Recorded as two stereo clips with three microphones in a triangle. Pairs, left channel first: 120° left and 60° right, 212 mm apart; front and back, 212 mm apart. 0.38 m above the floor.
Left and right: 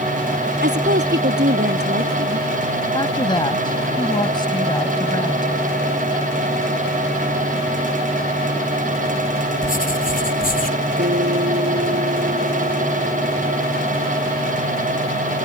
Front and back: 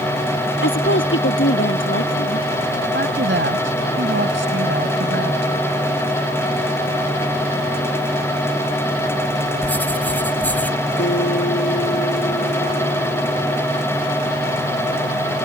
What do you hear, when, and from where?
0.6 s a woman speaking: 25° right
2.9 s a woman speaking: 175° right
9.6 s writing: 80° left
11.0 s a guitar: 30° right